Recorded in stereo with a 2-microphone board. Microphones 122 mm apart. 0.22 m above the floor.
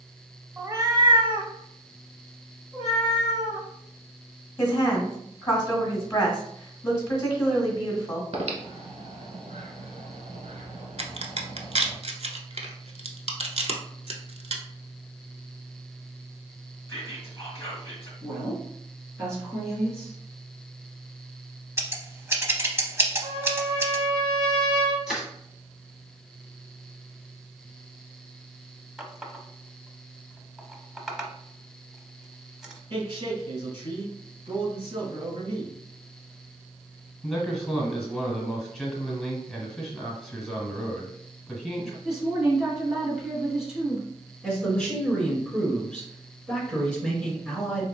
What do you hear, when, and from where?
0.6 s a cat meowing: 15° right (ahead or behind), 0.6 m; by 3.7 s 30° right (ahead or behind), 2.5 m
4.6 s a woman speaking: 25° left (ahead or behind), 1.5 m
8.3 s breathing: 65° right (ahead or behind), 1.1 m
11.0 s a crack: 60° right (ahead or behind), 0.7 m
16.9 s whispering: 25° left (ahead or behind), 1.4 m
18.2 s a woman speaking: 25° right (ahead or behind), 1.8 m
21.8 s scissors: 20° right (ahead or behind), 0.6 m
23.2 s a trumpet: 40° right (ahead or behind), 1.8 m
25.1 s crushing: 5° right (ahead or behind), 1.7 m
29.0 s a running tap: 5° right (ahead or behind), 0.7 m
32.9 s a man speaking: 40° right (ahead or behind), 2.0 m
37.2 s a man speaking: 5° left (ahead or behind), 1.3 m
42.0 s a woman speaking: 5° right (ahead or behind), 1.8 m
44.4 s a man speaking: centre (ahead or behind), 1.8 m